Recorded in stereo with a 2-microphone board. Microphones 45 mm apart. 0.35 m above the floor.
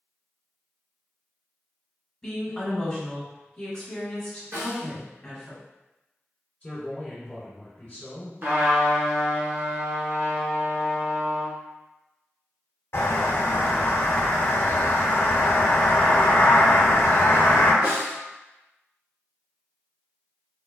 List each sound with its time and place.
2.2 s a woman speaking: 5° left (ahead or behind), 1.1 m
4.5 s a snare drum: 75° right (ahead or behind), 1.5 m
6.6 s a man speaking: 30° left (ahead or behind), 1.6 m
8.4 s a trumpet: 50° right (ahead or behind), 0.9 m
12.9 s a bird: 60° left (ahead or behind), 0.7 m
17.8 s a snare drum: 60° right (ahead or behind), 1.8 m